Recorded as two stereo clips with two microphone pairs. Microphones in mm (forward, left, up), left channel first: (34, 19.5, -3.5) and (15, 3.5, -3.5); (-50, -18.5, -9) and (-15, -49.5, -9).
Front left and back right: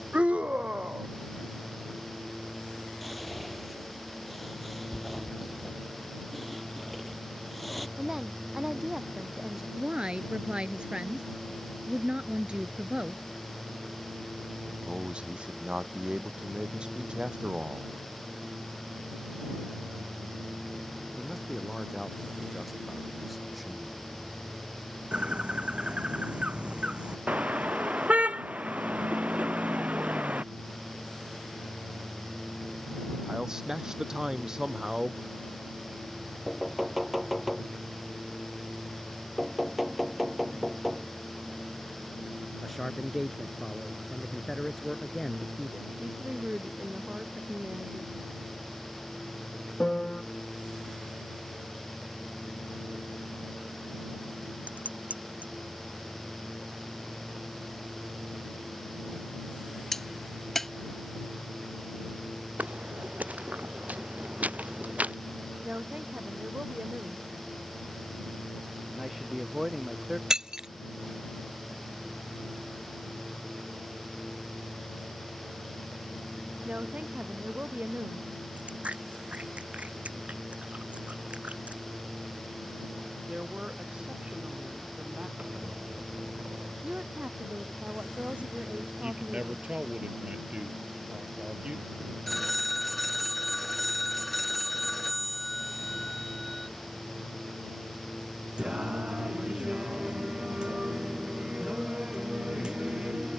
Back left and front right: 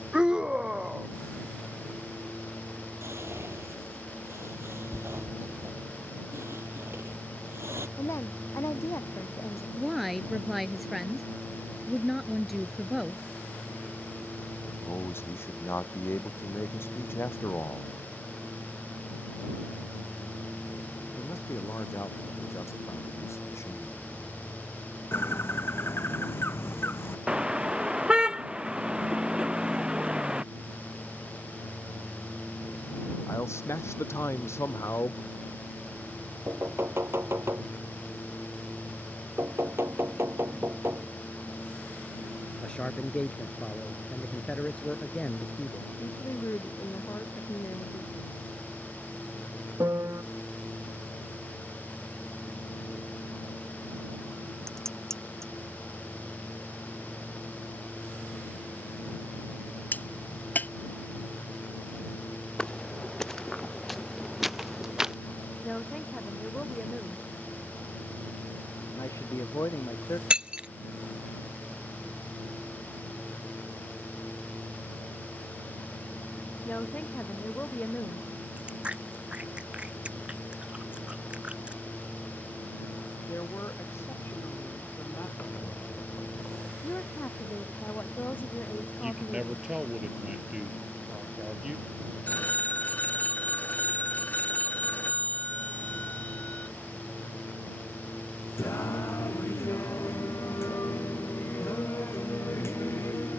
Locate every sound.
0.1 s a scream: 110° right
3.0 s whispering: 45° right
8.0 s a woman speaking: 150° left
9.8 s a woman speaking: 130° right
14.7 s a man speaking: 175° left
21.2 s a man speaking: 135° left
25.1 s a bird: 175° left
27.3 s a car horn: 110° right
33.3 s a man speaking: 155° left
36.5 s knocking: 55° right
42.6 s a man speaking: 120° left
46.0 s a woman speaking: 170° left
49.8 s a piano: 25° right
54.7 s dishes clattering: 140° right
59.9 s a crack: 115° left
62.6 s footsteps: 145° right; by 65.2 s 115° right
65.6 s a woman speaking: 135° right
68.9 s a man speaking: 140° left
70.3 s breaking glass: 95° right
76.7 s a woman speaking: 165° right
78.6 s chewing: 105° right
83.2 s a woman speaking: 170° left
85.4 s a squeak: straight behind
86.8 s a woman speaking: 175° right
89.0 s a man speaking: 110° right
92.3 s a phone ringing: 120° left
98.6 s singing: 165° left